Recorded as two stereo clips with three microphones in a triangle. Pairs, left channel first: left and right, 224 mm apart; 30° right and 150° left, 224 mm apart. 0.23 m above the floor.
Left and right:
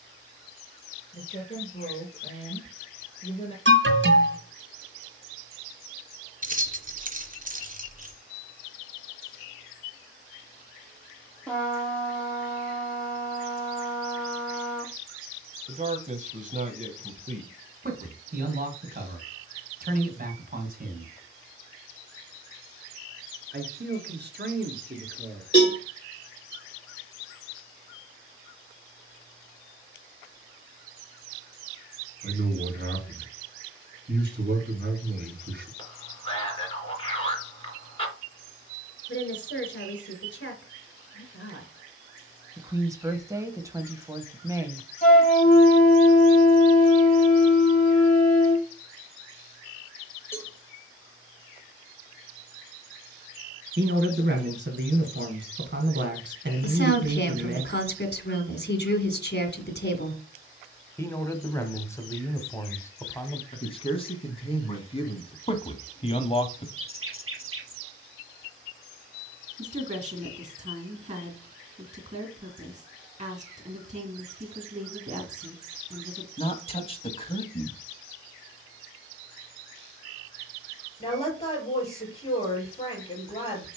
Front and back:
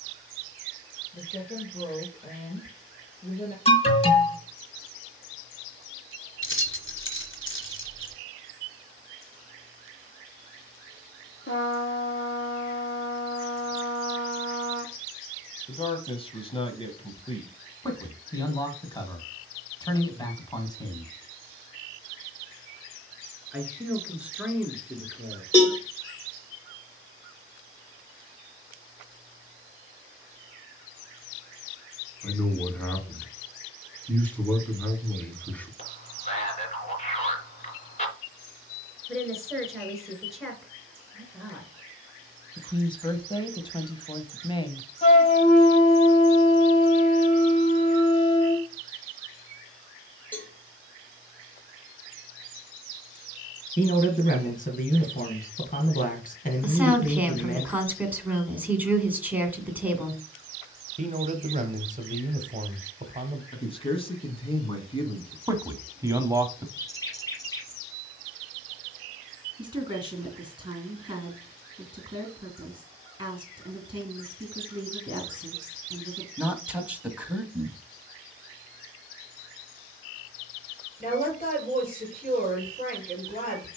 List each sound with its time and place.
1.1 s a woman speaking: 25° left, 4.5 m
3.6 s an alarm: 90° right, 3.5 m
6.4 s keys jangling: 40° right, 2 m
11.5 s a trumpet: 5° left, 2.5 m
15.7 s a man speaking: 75° right, 1.3 m
17.8 s a man speaking: 95° right, 2 m
23.5 s a man speaking: 125° right, 2.5 m
25.5 s a cowbell: 50° left, 3.5 m
32.2 s a man speaking: 110° right, 2.5 m
35.8 s a man speaking: 25° left, 4 m
39.1 s a woman speaking: 60° left, 3 m
42.6 s a woman speaking: 40° right, 1.0 m
45.0 s a flute: 35° left, 3.5 m
50.3 s a cowbell: 35° left, 1.5 m
53.8 s a man speaking: 75° right, 1.8 m
56.6 s a woman speaking: 70° left, 1.9 m
61.0 s a man speaking: 155° left, 1.2 m
63.5 s a man speaking: 30° left, 1.8 m
65.5 s a man speaking: 95° left, 1.2 m
66.8 s a bird: 105° right, 2.5 m
69.6 s a woman speaking: 145° right, 3 m
76.4 s a woman speaking: 75° left, 1.2 m
81.0 s a woman speaking: 30° left, 4.5 m